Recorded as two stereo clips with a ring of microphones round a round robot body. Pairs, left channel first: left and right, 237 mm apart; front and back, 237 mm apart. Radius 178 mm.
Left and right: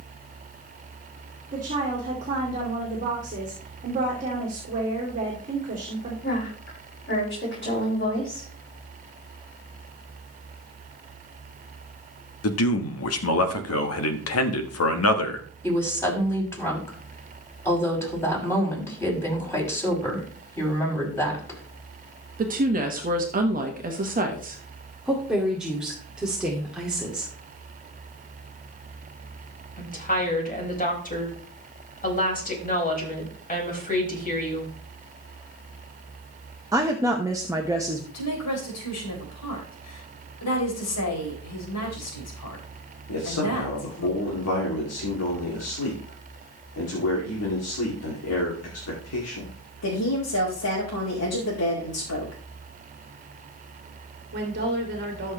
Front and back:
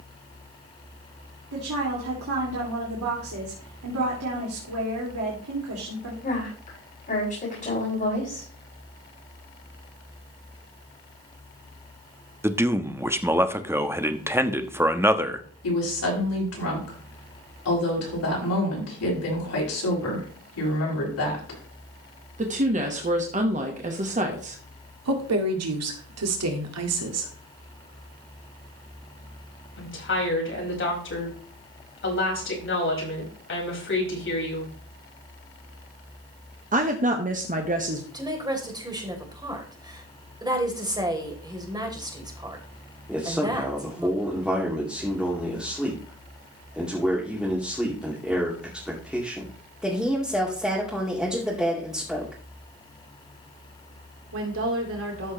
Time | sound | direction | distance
1.5 | a woman speaking | 155° right | 2.5 m
6.2 | a woman speaking | 50° left | 6 m
12.4 | a man speaking | 100° left | 1.3 m
15.6 | a woman speaking | 10° left | 6.5 m
22.4 | a woman speaking | 130° right | 1.1 m
25.1 | a woman speaking | 175° right | 1.8 m
29.8 | a woman speaking | 35° left | 5 m
36.7 | a woman speaking | 155° right | 1.0 m
38.1 | a woman speaking | 105° left | 3.5 m
43.1 | a man speaking | 95° left | 2.5 m
49.8 | a woman speaking | 90° left | 4 m
54.3 | a woman speaking | 140° right | 2 m